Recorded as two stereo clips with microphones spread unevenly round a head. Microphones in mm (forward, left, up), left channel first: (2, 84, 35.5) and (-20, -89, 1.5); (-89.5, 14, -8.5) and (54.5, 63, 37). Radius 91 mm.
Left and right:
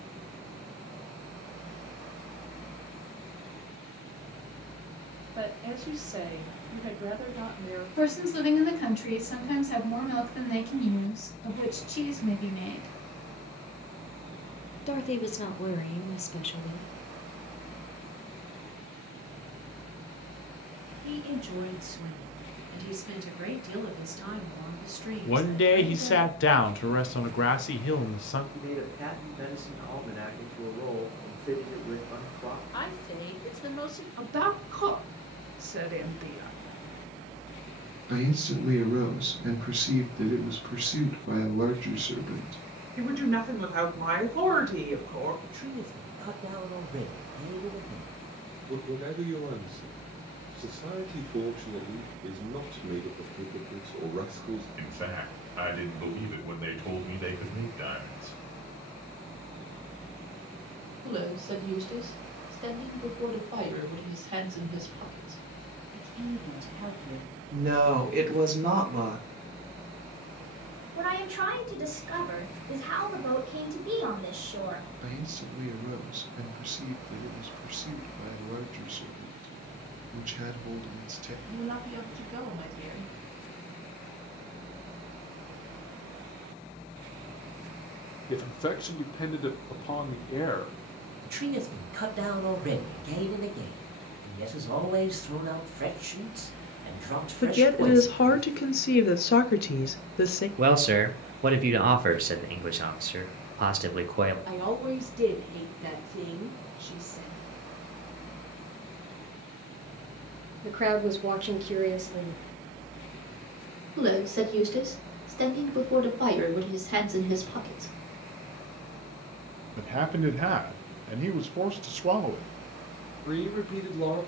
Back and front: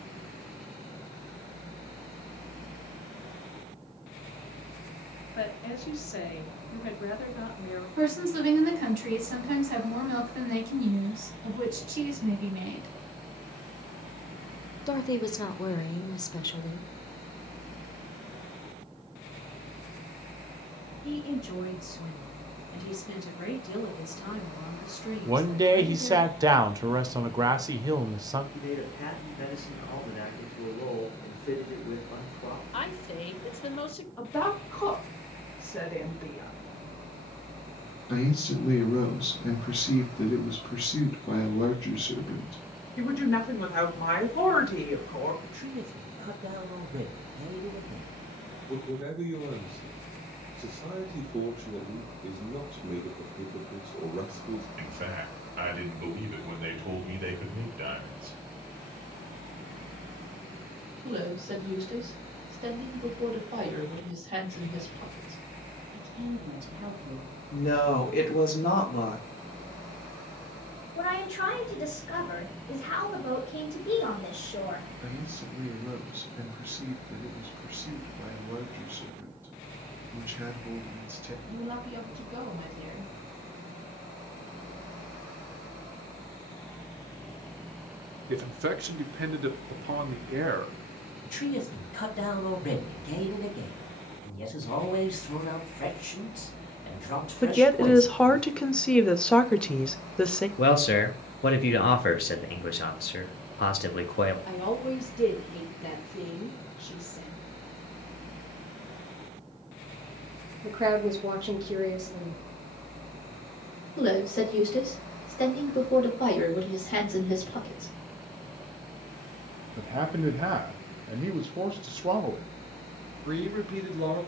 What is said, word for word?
But as you say, you had rather not marry. Persons living in the country sometimes have more milk than they can use, of which cheese may be made. Dorothy was not worrying, especially. He enjoyed swimming, and he spent a great deal of his time along the streams. One day he sat down to rest on a grassy hill in the sun. He made a patent medicine almanac into a roll and fitted it with uncropped. I say it's the most about cook, said Anthea. I instantly arose and perceived that it was pursued by a larger serpent. He would do nothing without my authority, of course. The tree has been cut down already, again and again. But whatever your answer, society fortunately is not made up of hypocrites or rascals. In fact, I didn't believe it when they told me they could make diamonds. Hello, said Eustace, standing before the fire with his hands in his pockets. I came here to help you. No, it was not luck. What I am trying to discover is how the boat came to be on this shore. I instantly arose and perceived that it was pursued by a larger serpent, which had hold of its tail. You will not be able to go, my dear. If infection depended upon the air. The tree has been cut down already, again and again, and yet has always thrown out fresh shoots and dropped fresh. But yet it is hard to conceive that Socrates, the same. Well, sir, what have you to offer? Said the English officer, positively quailed. I always did hate that thing, she said. The crowd was watching curiously. Hello, said Eustace, standing before the fire with his hands in his pockets. But happened it had, and he was forced to swallow it. Bree, repeated Laura.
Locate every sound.
5.3 s a woman speaking: 165° right, 1.1 m
8.0 s a woman speaking: 30° left, 1.6 m
14.9 s a woman speaking: 140° left, 0.6 m
21.0 s a woman speaking: 90° right, 1.5 m
25.2 s a man speaking: 90° left, 0.6 m
28.5 s a man speaking: straight behind, 1.1 m
32.7 s a woman speaking: 140° left, 0.7 m
34.2 s a woman speaking: 85° right, 0.9 m
38.1 s a man speaking: 100° right, 1.4 m
43.0 s a woman speaking: 125° right, 1.8 m
45.4 s a man speaking: 35° right, 0.6 m
48.6 s a man speaking: 60° right, 1.3 m
54.8 s a man speaking: 20° right, 1.6 m
61.0 s a woman speaking: 40° right, 2 m
65.9 s a woman speaking: 40° right, 1.4 m
67.5 s a woman speaking: 130° right, 1.2 m
71.0 s a woman speaking: 105° right, 2.0 m
75.0 s a man speaking: 45° right, 0.8 m
81.5 s a woman speaking: 40° right, 2.5 m
88.3 s a man speaking: 20° left, 0.7 m
91.2 s a man speaking: 125° right, 1.5 m
97.4 s a woman speaking: 110° left, 0.5 m
100.6 s a man speaking: 130° right, 0.6 m
104.5 s a woman speaking: 115° right, 1.4 m
110.6 s a woman speaking: 55° right, 0.8 m
114.0 s a woman speaking: 120° right, 1.8 m
119.8 s a man speaking: 40° right, 0.5 m
123.2 s a man speaking: 25° left, 1.3 m